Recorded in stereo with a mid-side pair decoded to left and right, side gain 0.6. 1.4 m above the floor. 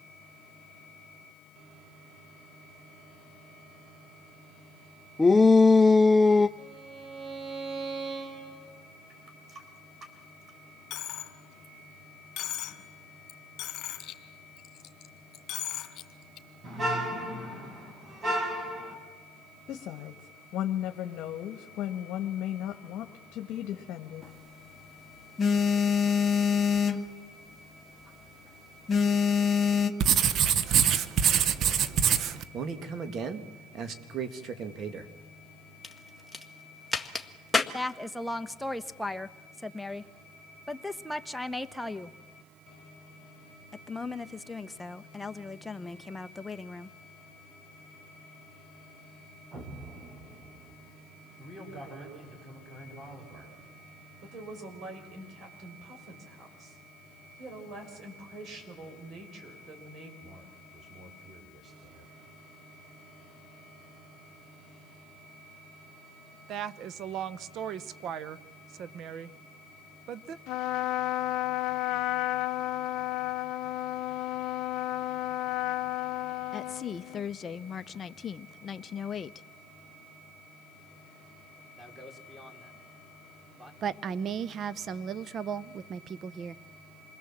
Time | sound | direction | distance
5.2 | a shout | 10° left | 0.5 m
6.6 | a violin | 55° right | 4.5 m
9.1 | a running tap | 35° right | 4 m
10.9 | a dropped coin | 55° left | 2.5 m
16.6 | a car horn | 30° right | 6 m
19.7 | a woman speaking | 60° left | 1.6 m
24.2 | a phone buzzing | 25° left | 1.8 m
30.0 | writing | 55° right | 1.0 m
32.5 | a man speaking | 50° right | 2 m
35.8 | a crack | 5° left | 1.8 m
37.7 | a woman speaking | straight ahead | 1.1 m
43.7 | a woman speaking | 10° left | 1.1 m
49.5 | an explosion | 35° right | 3.5 m
51.4 | a man speaking | 25° right | 7 m
54.2 | a woman speaking | 50° right | 6 m
60.2 | a man speaking | 35° right | 3.5 m
66.5 | a woman speaking | 55° right | 0.9 m
70.5 | a trumpet | 60° left | 0.9 m
76.5 | a woman speaking | 35° left | 0.7 m
81.8 | a man speaking | 10° right | 4 m
83.8 | a woman speaking | 45° right | 0.8 m